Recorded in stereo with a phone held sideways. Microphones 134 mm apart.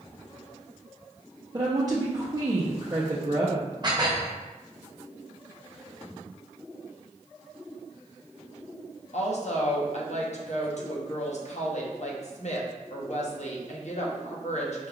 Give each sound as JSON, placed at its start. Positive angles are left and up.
{"t": 1.5, "sound": "a woman speaking", "side_deg": -30, "distance_m": 0.7}
{"t": 3.8, "sound": "dishes clattering", "side_deg": -30, "distance_m": 0.8}
{"t": 9.1, "sound": "a woman speaking", "side_deg": 60, "distance_m": 0.8}